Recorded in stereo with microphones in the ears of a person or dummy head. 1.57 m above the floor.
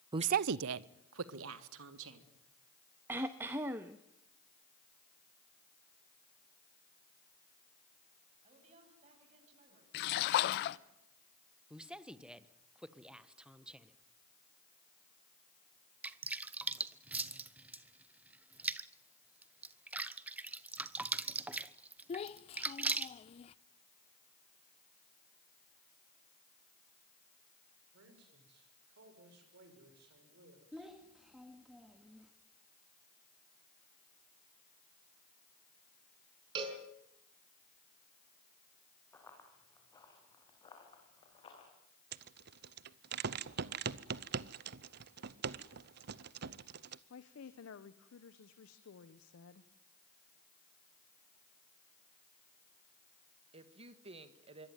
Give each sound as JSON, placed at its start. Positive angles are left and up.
{"t": 0.1, "sound": "a woman speaking", "side_deg": -25, "distance_m": 0.5}
{"t": 3.1, "sound": "throat clearing", "side_deg": -10, "distance_m": 0.9}
{"t": 8.4, "sound": "a woman speaking", "side_deg": -40, "distance_m": 9.0}
{"t": 9.9, "sound": "a splash", "side_deg": 65, "distance_m": 1.0}
{"t": 11.7, "sound": "a woman speaking", "side_deg": -5, "distance_m": 1.4}
{"t": 16.0, "sound": "dripping", "side_deg": -10, "distance_m": 1.0}
{"t": 22.1, "sound": "a child speaking", "side_deg": 35, "distance_m": 0.8}
{"t": 27.9, "sound": "a man speaking", "side_deg": -65, "distance_m": 7.0}
{"t": 30.7, "sound": "a child speaking", "side_deg": -5, "distance_m": 2.0}
{"t": 36.5, "sound": "a cowbell", "side_deg": -25, "distance_m": 5.5}
{"t": 39.1, "sound": "running footsteps", "side_deg": 15, "distance_m": 7.5}
{"t": 42.1, "sound": "a rattle", "side_deg": -60, "distance_m": 0.8}
{"t": 47.1, "sound": "a woman speaking", "side_deg": 80, "distance_m": 1.3}
{"t": 53.5, "sound": "a woman speaking", "side_deg": -35, "distance_m": 1.9}